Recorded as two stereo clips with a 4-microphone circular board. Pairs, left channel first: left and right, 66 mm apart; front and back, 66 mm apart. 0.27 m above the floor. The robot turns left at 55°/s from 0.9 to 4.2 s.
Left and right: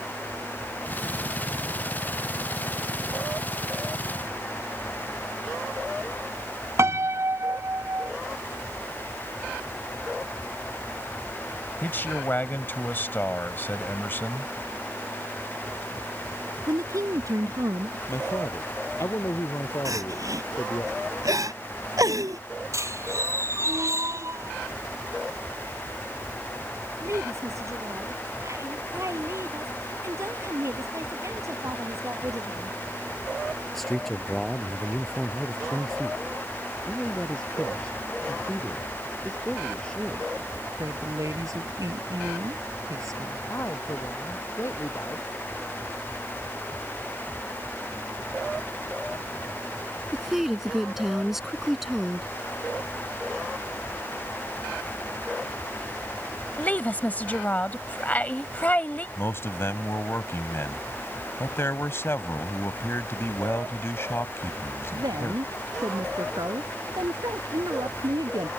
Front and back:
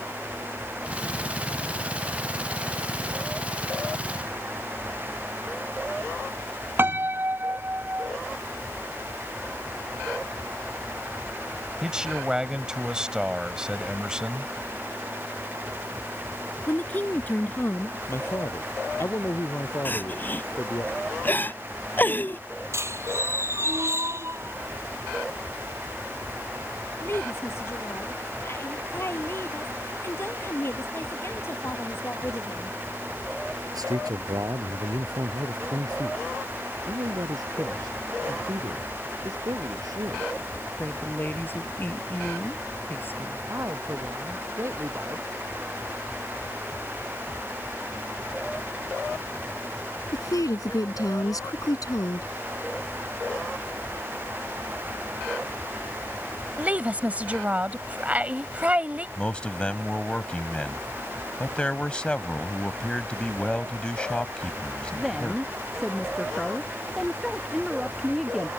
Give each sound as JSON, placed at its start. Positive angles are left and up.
{"t": 6.8, "sound": "a piano", "azimuth_deg": -130}
{"t": 11.8, "sound": "a man speaking", "azimuth_deg": 110}
{"t": 16.7, "sound": "a woman speaking", "azimuth_deg": -60}
{"t": 18.1, "sound": "a man speaking", "azimuth_deg": 45}
{"t": 19.9, "sound": "crying", "azimuth_deg": -60}
{"t": 22.7, "sound": "a squeak", "azimuth_deg": -135}
{"t": 27.0, "sound": "a woman speaking", "azimuth_deg": -50}
{"t": 33.7, "sound": "a man speaking", "azimuth_deg": 175}
{"t": 36.9, "sound": "a man speaking", "azimuth_deg": 170}
{"t": 40.8, "sound": "a woman speaking", "azimuth_deg": -55}
{"t": 43.5, "sound": "a man speaking", "azimuth_deg": 135}
{"t": 50.1, "sound": "a woman speaking", "azimuth_deg": -5}
{"t": 56.6, "sound": "a woman speaking", "azimuth_deg": 135}
{"t": 59.2, "sound": "a man speaking", "azimuth_deg": 65}
{"t": 64.9, "sound": "a woman speaking", "azimuth_deg": -90}